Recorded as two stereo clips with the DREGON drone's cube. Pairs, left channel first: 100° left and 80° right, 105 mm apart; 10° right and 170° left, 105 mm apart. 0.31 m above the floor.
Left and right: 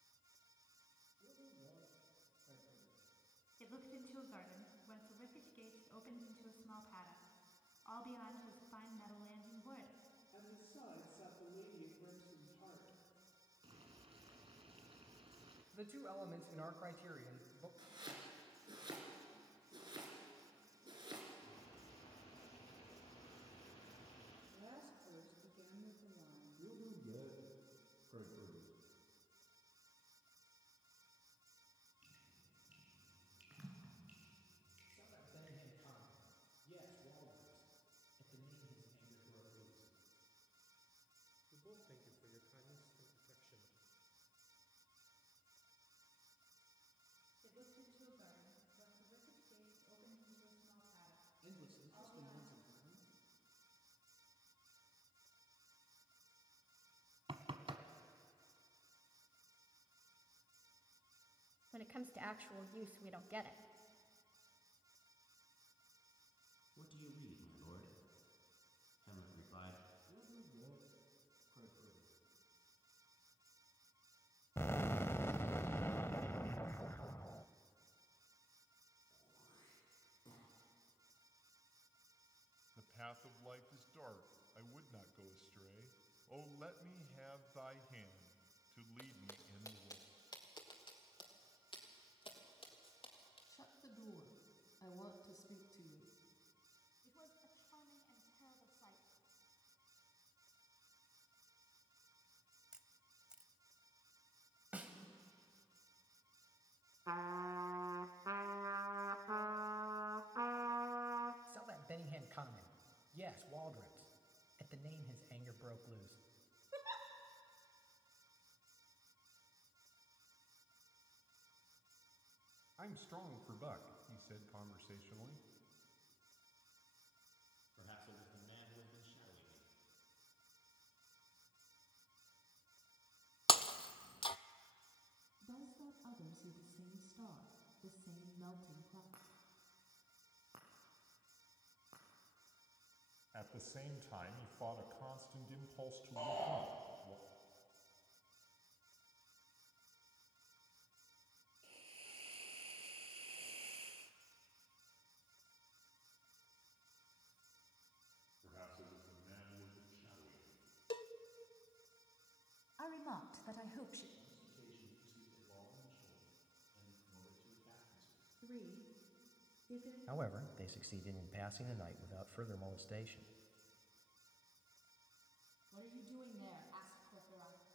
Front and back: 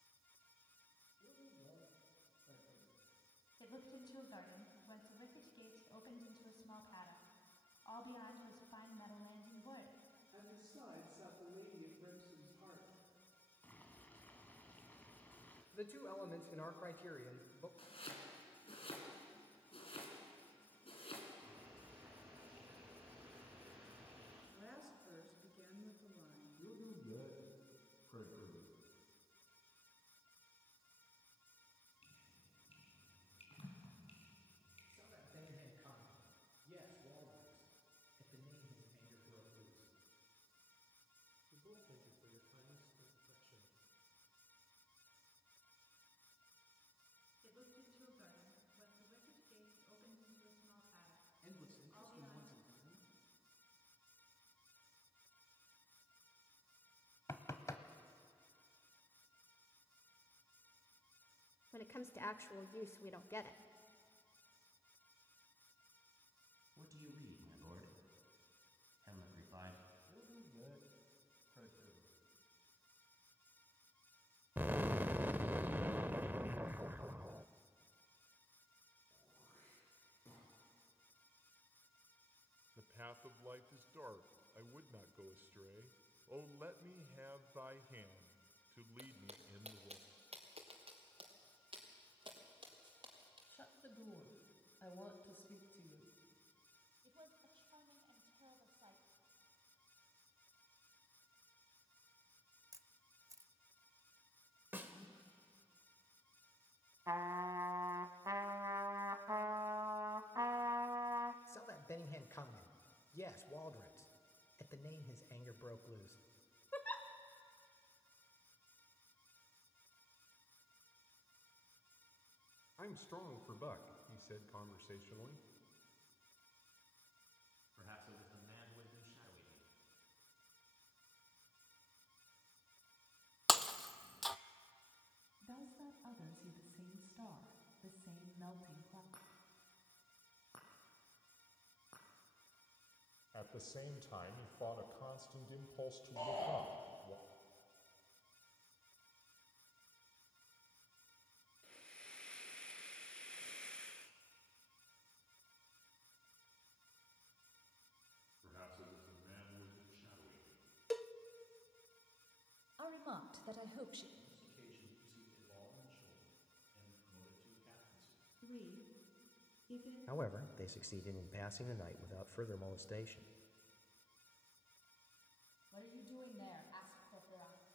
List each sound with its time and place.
1.2 s a man speaking: 30° right, 8 m
3.6 s a woman speaking: 30° left, 2.5 m
10.3 s a woman speaking: 120° left, 6.5 m
13.6 s boiling: 85° right, 1.9 m
15.7 s a man speaking: 50° right, 1.6 m
17.8 s chopping: 40° right, 3.5 m
21.4 s boiling: 100° left, 7 m
24.5 s a woman speaking: 100° right, 4.5 m
26.6 s a man speaking: 55° right, 4 m
32.0 s dripping: 5° right, 4 m
34.9 s a man speaking: 100° left, 7 m
41.5 s a man speaking: 170° right, 3.5 m
47.4 s a woman speaking: 110° right, 5 m
51.4 s a man speaking: 85° right, 3.5 m
57.3 s knocking: 70° right, 1.2 m
61.7 s a woman speaking: 30° right, 0.9 m
66.8 s a man speaking: 115° left, 3 m
70.1 s a man speaking: 100° right, 2.5 m
74.6 s an explosion: 120° left, 0.6 m
79.1 s throat clearing: 60° left, 7.5 m
82.8 s a man speaking: 150° right, 0.9 m
89.0 s footsteps: 170° left, 2.5 m; by 93.4 s 125° left, 5 m
93.5 s a woman speaking: 55° left, 2 m
97.0 s a woman speaking: 155° left, 2 m
102.7 s a camera shutter: 155° right, 0.6 m
104.7 s a snare drum: 135° right, 1.7 m
107.1 s a trumpet: 130° right, 1.0 m
111.5 s a man speaking: 30° right, 1.2 m
116.7 s a giggle: 70° right, 1.3 m
122.8 s a man speaking: 45° right, 1.3 m
127.8 s a man speaking: 110° left, 4 m
133.5 s breaking glass: 80° left, 0.5 m
135.4 s a woman speaking: 120° right, 2.0 m
139.1 s a chime: 60° right, 3.5 m
143.3 s a man speaking: 25° right, 1.2 m
146.2 s a shout: 45° left, 7.5 m
151.6 s a hiss: 90° right, 0.8 m
158.4 s a man speaking: 130° right, 4.5 m
160.9 s a cowbell: 80° left, 0.5 m
162.8 s a woman speaking: 150° left, 1.3 m
164.2 s a man speaking: 80° left, 8.5 m
168.4 s a woman speaking: 20° right, 3.5 m
170.1 s a man speaking: 35° right, 0.9 m
175.7 s a woman speaking: 50° right, 2 m